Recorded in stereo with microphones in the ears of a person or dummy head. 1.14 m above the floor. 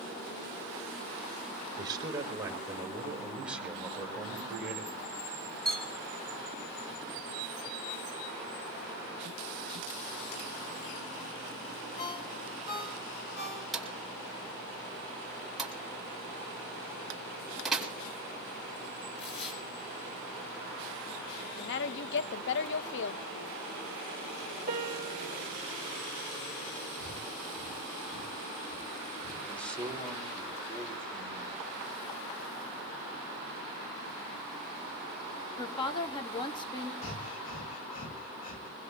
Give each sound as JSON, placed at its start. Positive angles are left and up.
{"t": 1.8, "sound": "a man speaking", "side_deg": -20, "distance_m": 3.0}
{"t": 5.7, "sound": "a clink", "side_deg": 10, "distance_m": 5.5}
{"t": 12.0, "sound": "a ringtone", "side_deg": 55, "distance_m": 5.0}
{"t": 13.7, "sound": "a drawer", "side_deg": 0, "distance_m": 5.0}
{"t": 19.2, "sound": "tearing paper", "side_deg": 60, "distance_m": 6.5}
{"t": 21.6, "sound": "a woman speaking", "side_deg": 65, "distance_m": 0.6}
{"t": 24.7, "sound": "a piano", "side_deg": -45, "distance_m": 1.0}
{"t": 27.0, "sound": "breathing", "side_deg": 70, "distance_m": 6.0}
{"t": 29.5, "sound": "a man speaking", "side_deg": 10, "distance_m": 3.0}
{"t": 35.6, "sound": "a woman speaking", "side_deg": 30, "distance_m": 1.3}
{"t": 37.0, "sound": "breathing", "side_deg": 45, "distance_m": 1.6}